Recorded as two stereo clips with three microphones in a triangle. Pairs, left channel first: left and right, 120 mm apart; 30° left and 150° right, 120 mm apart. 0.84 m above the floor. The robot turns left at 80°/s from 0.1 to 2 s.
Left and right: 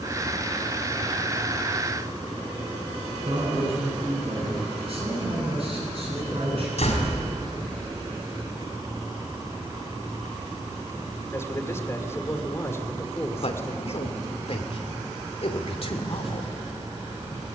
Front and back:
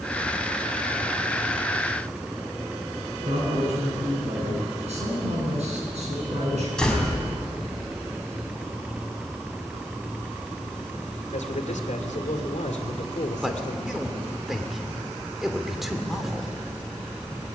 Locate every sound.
3.2 s a man speaking: 130° right, 10 m
6.8 s a door slam: 115° left, 4 m
11.3 s a man speaking: 25° left, 2.5 m
13.4 s a man speaking: 120° left, 2.5 m